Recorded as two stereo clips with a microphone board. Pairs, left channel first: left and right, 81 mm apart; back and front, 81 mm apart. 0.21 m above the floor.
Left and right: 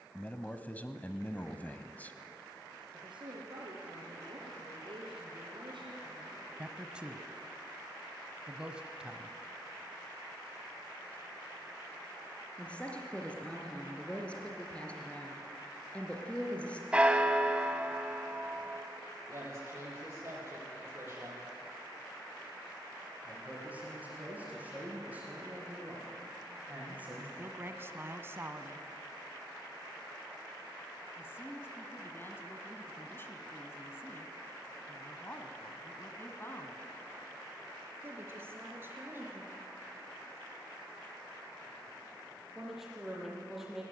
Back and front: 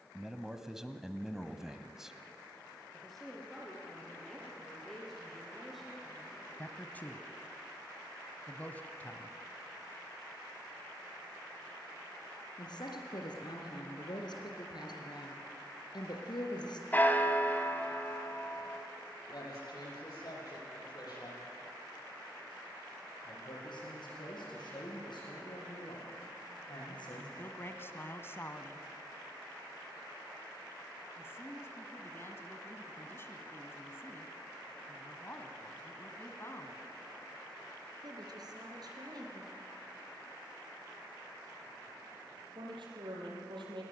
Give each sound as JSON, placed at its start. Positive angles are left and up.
{"t": 0.1, "sound": "a man speaking", "azimuth_deg": 75, "distance_m": 1.1}
{"t": 2.9, "sound": "a woman speaking", "azimuth_deg": -95, "distance_m": 5.5}
{"t": 6.6, "sound": "a man speaking", "azimuth_deg": -150, "distance_m": 1.2}
{"t": 12.6, "sound": "a woman speaking", "azimuth_deg": 165, "distance_m": 3.0}
{"t": 16.9, "sound": "a bell", "azimuth_deg": -150, "distance_m": 0.9}
{"t": 19.3, "sound": "a woman speaking", "azimuth_deg": -145, "distance_m": 7.5}
{"t": 23.2, "sound": "a man speaking", "azimuth_deg": -160, "distance_m": 9.0}
{"t": 27.4, "sound": "a man speaking", "azimuth_deg": -135, "distance_m": 1.4}
{"t": 31.2, "sound": "a woman speaking", "azimuth_deg": 135, "distance_m": 1.8}
{"t": 38.0, "sound": "a woman speaking", "azimuth_deg": -30, "distance_m": 3.5}
{"t": 42.5, "sound": "a woman speaking", "azimuth_deg": -5, "distance_m": 6.0}